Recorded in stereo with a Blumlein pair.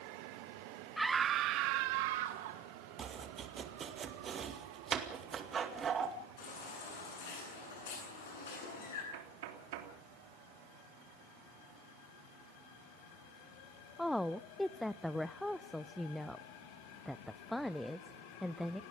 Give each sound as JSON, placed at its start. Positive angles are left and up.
{"t": 1.0, "sound": "a scream", "azimuth_deg": 0, "distance_m": 0.8}
{"t": 3.0, "sound": "chopping", "azimuth_deg": -20, "distance_m": 2.0}
{"t": 6.4, "sound": "a baby crying", "azimuth_deg": 55, "distance_m": 9.5}
{"t": 9.1, "sound": "knocking", "azimuth_deg": -50, "distance_m": 3.0}
{"t": 14.0, "sound": "a woman speaking", "azimuth_deg": 5, "distance_m": 0.5}